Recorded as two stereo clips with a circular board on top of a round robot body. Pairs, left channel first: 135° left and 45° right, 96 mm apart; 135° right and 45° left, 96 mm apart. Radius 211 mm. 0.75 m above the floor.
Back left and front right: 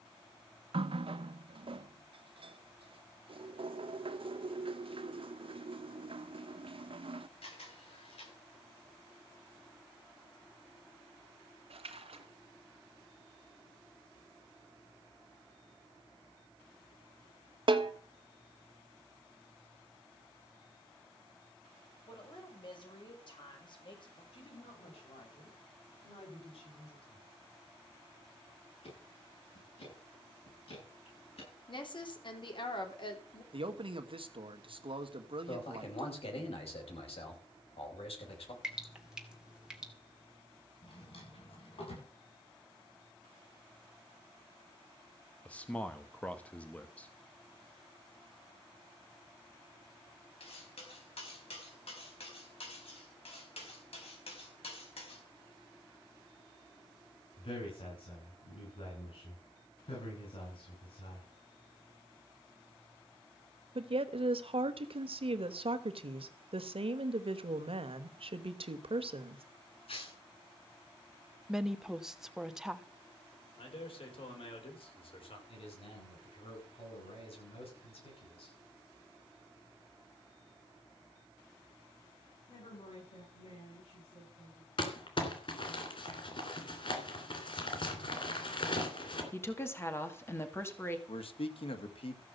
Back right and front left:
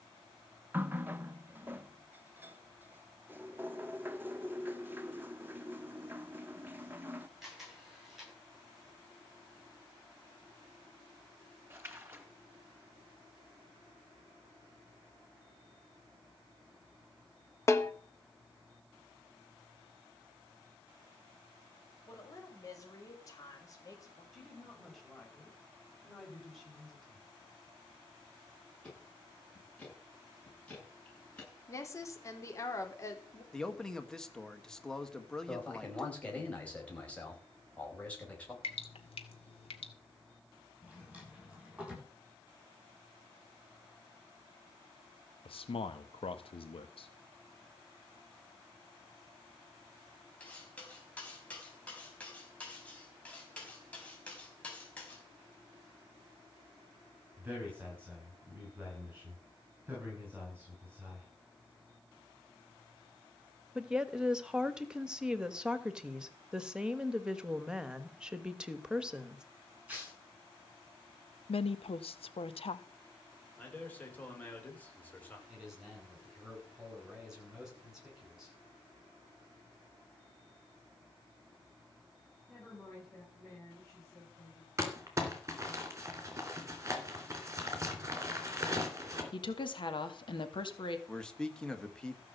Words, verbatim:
When a little misery at times makes She did not much like it, neither did she hesitate. Nessus and the Arab at The opening of this door disclosed a brilliant so if light. I can once get in, I said to myself, all risk of exposure. A smile crossed his lips. Very sad sight, replied Mitchell, covering his eyes with a sigh. But yet it is hard to conceive that Socrates, the same individual man, should be two persons. Many posts were attacked. I dare say Ptolemy did see Sir Socrates. It is then that the heroic polar rays are most conspicuous. Never mind that man, she said coldly. He took his hat off, and the perspiration. We're speaking of the people.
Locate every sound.
0.7 s a running tap: 25° right, 0.7 m
7.4 s a camera shutter: 130° left, 9.5 m
11.7 s a splash: 25° right, 1.6 m
17.7 s a snare drum: 75° right, 1.5 m
22.1 s a woman speaking: 170° left, 6 m
24.3 s a woman speaking: 135° left, 6 m
28.8 s ticking: 145° left, 8.5 m
31.7 s a woman speaking: 170° left, 3.5 m
33.5 s a man speaking: 50° right, 1.6 m
35.5 s a man speaking: 150° left, 5 m
38.6 s dripping: 125° right, 2 m
40.8 s a drawer: 125° left, 9.5 m
45.5 s a man speaking: 150° right, 1.2 m
50.4 s cutlery clinking: 150° left, 4.5 m
57.4 s a man speaking: 120° left, 6.5 m
63.8 s a woman speaking: 35° right, 1.6 m
69.9 s tearing paper: 120° left, 8 m
71.5 s a woman speaking: 130° right, 1.1 m
73.6 s a man speaking: 155° left, 5 m
75.5 s a man speaking: 130° left, 10 m
82.5 s a woman speaking: 135° left, 7.5 m
84.8 s crumpling: 105° left, 3 m
89.3 s a woman speaking: 160° right, 2.5 m
91.1 s a man speaking: 145° left, 2 m